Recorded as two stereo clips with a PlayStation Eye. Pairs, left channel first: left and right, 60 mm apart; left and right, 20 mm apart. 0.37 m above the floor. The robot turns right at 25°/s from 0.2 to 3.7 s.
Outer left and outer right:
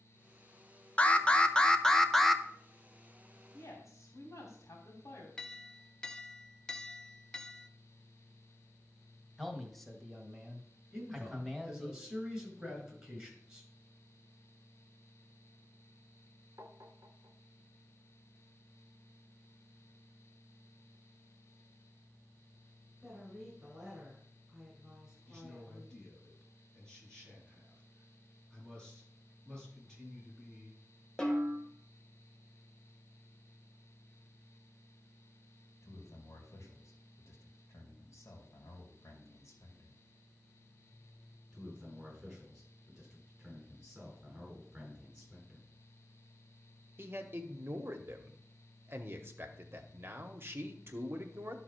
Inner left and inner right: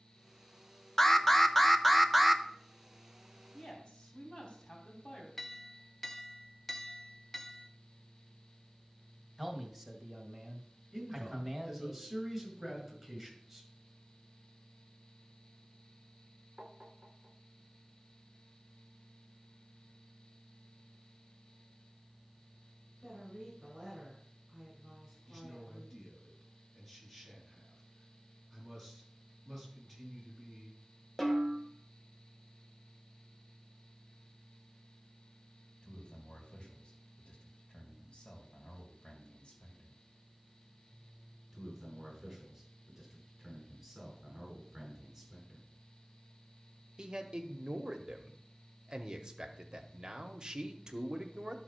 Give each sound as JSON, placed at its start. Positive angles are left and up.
{"t": 1.0, "sound": "an alarm", "azimuth_deg": 145, "distance_m": 0.7}
{"t": 3.5, "sound": "a woman speaking", "side_deg": 55, "distance_m": 2.5}
{"t": 5.4, "sound": "a clink", "side_deg": 15, "distance_m": 0.8}
{"t": 9.4, "sound": "a man speaking", "side_deg": 5, "distance_m": 1.6}
{"t": 10.9, "sound": "a man speaking", "side_deg": -5, "distance_m": 5.5}
{"t": 16.6, "sound": "tapping", "side_deg": -55, "distance_m": 1.1}
{"t": 23.0, "sound": "a woman speaking", "side_deg": -10, "distance_m": 4.0}
{"t": 25.3, "sound": "a man speaking", "side_deg": 10, "distance_m": 5.0}
{"t": 31.2, "sound": "a snare drum", "side_deg": 15, "distance_m": 1.7}
{"t": 35.8, "sound": "a man speaking", "side_deg": 55, "distance_m": 3.0}
{"t": 41.5, "sound": "a man speaking", "side_deg": -5, "distance_m": 4.0}
{"t": 47.0, "sound": "a man speaking", "side_deg": -40, "distance_m": 1.1}